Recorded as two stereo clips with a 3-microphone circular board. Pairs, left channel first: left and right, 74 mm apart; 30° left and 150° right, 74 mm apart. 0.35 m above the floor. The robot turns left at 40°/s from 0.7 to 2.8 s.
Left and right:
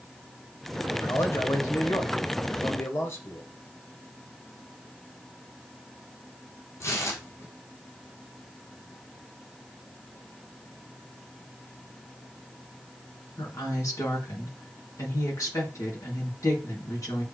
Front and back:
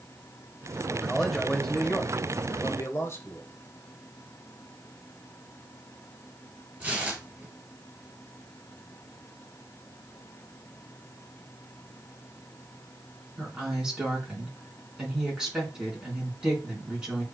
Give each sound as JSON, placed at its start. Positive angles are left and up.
{"t": 0.9, "sound": "a man speaking", "azimuth_deg": 135, "distance_m": 1.5}
{"t": 6.8, "sound": "tearing paper", "azimuth_deg": 140, "distance_m": 2.5}
{"t": 13.4, "sound": "a woman speaking", "azimuth_deg": 130, "distance_m": 4.0}